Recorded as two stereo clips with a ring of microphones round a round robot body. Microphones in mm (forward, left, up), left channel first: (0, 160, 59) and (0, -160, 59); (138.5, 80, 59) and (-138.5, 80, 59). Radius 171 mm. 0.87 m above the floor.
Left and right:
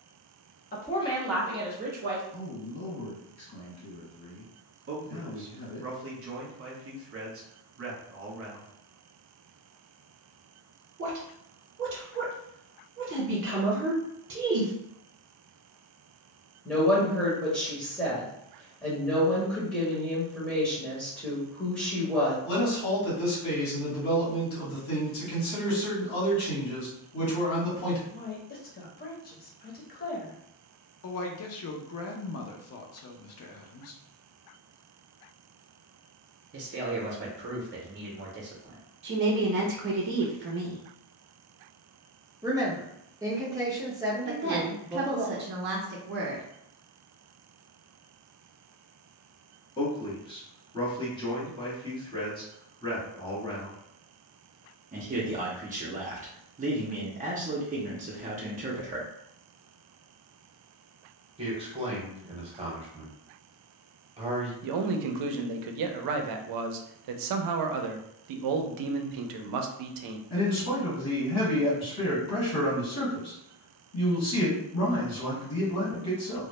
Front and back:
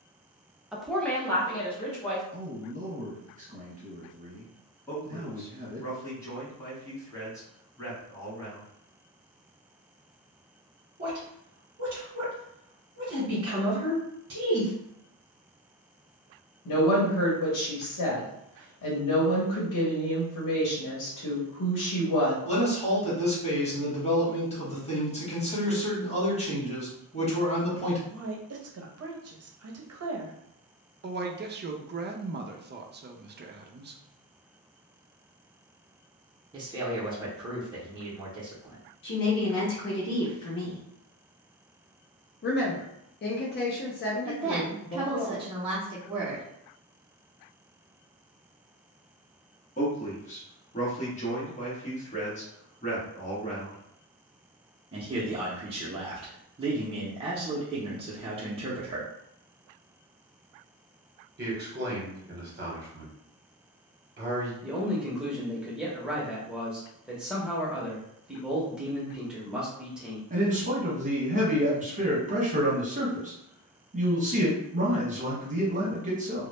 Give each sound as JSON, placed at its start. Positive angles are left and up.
{"t": 0.7, "sound": "a woman speaking", "azimuth_deg": 95, "distance_m": 0.7}
{"t": 2.3, "sound": "a man speaking", "azimuth_deg": 125, "distance_m": 1.5}
{"t": 4.9, "sound": "a man speaking", "azimuth_deg": -75, "distance_m": 0.9}
{"t": 11.0, "sound": "a woman speaking", "azimuth_deg": -120, "distance_m": 0.9}
{"t": 16.6, "sound": "a woman speaking", "azimuth_deg": 5, "distance_m": 0.9}
{"t": 22.4, "sound": "a man speaking", "azimuth_deg": 65, "distance_m": 1.3}
{"t": 28.1, "sound": "a woman speaking", "azimuth_deg": 150, "distance_m": 0.7}
{"t": 31.0, "sound": "a woman speaking", "azimuth_deg": 130, "distance_m": 0.5}
{"t": 36.5, "sound": "a man speaking", "azimuth_deg": -120, "distance_m": 0.6}
{"t": 39.0, "sound": "a woman speaking", "azimuth_deg": -40, "distance_m": 0.6}
{"t": 42.4, "sound": "a woman speaking", "azimuth_deg": -15, "distance_m": 0.5}
{"t": 44.3, "sound": "a woman speaking", "azimuth_deg": -120, "distance_m": 0.5}
{"t": 49.8, "sound": "a man speaking", "azimuth_deg": 30, "distance_m": 1.0}
{"t": 54.9, "sound": "a man speaking", "azimuth_deg": -130, "distance_m": 0.6}
{"t": 61.4, "sound": "a man speaking", "azimuth_deg": -155, "distance_m": 1.0}
{"t": 64.6, "sound": "a man speaking", "azimuth_deg": -95, "distance_m": 0.5}
{"t": 70.3, "sound": "a man speaking", "azimuth_deg": 120, "distance_m": 1.4}